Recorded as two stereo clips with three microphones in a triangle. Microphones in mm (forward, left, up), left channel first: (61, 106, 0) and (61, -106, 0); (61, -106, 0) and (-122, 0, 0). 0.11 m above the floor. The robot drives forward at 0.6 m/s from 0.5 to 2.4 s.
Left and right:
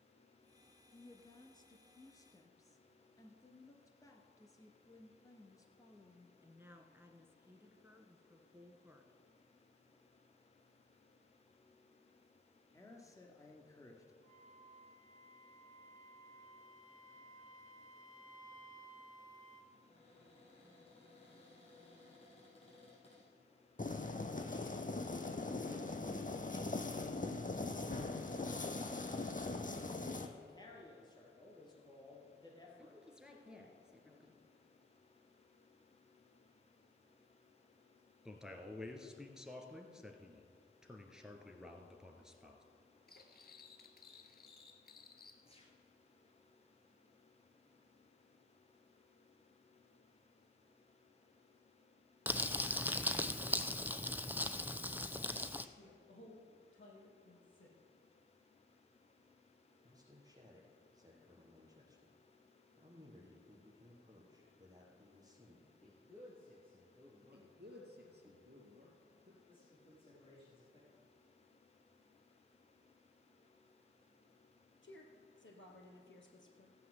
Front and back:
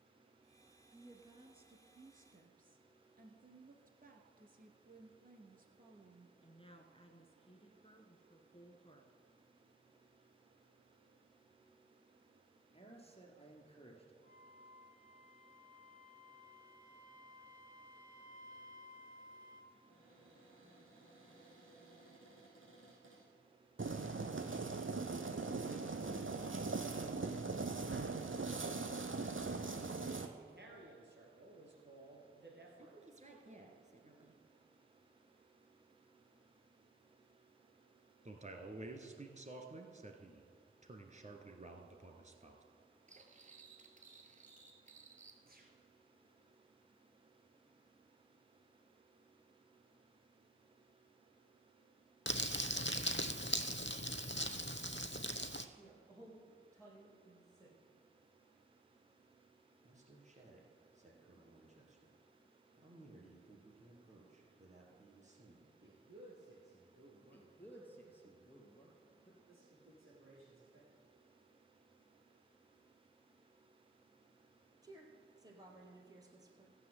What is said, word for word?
He advanced a few steps and then looked back to see if Gwynplaine was following. And now Agnes hated her with her whole heart. Harris said I encouraged it. Don't I always speak softly? Said he, turning sharply round upon his spouse. Mister Shattuck, said Colonel Winchester, how near do you think we can approach without being seen? Be good, Sixty. Good work. Good, Sixty. Good work. This complete separation's effective. Cheer, said Robert in a fierce whisper.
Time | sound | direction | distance
0.9 | a woman speaking | 90° left | 1.1 m
6.4 | a woman speaking | 25° right | 1.2 m
12.7 | a man speaking | 20° left | 2 m
14.2 | a flute | 60° right | 0.6 m
19.7 | a cupboard door | 150° left | 5 m
23.8 | boiling | 140° left | 1.1 m
30.4 | a man speaking | 155° left | 3 m
32.8 | a woman speaking | 175° right | 1.8 m
38.2 | a man speaking | 175° right | 1.4 m
43.1 | cutlery clinking | 110° left | 1.2 m
45.5 | a gunshot | 140° left | 2.5 m
52.3 | crumpling | 10° right | 0.7 m
55.8 | a man speaking | 75° left | 5 m
59.8 | a man speaking | 160° right | 3 m
65.8 | a man speaking | 175° left | 3 m
67.3 | a man speaking | 110° right | 2.5 m
69.5 | a man speaking | 155° left | 5.5 m
74.8 | a woman speaking | 80° left | 2.5 m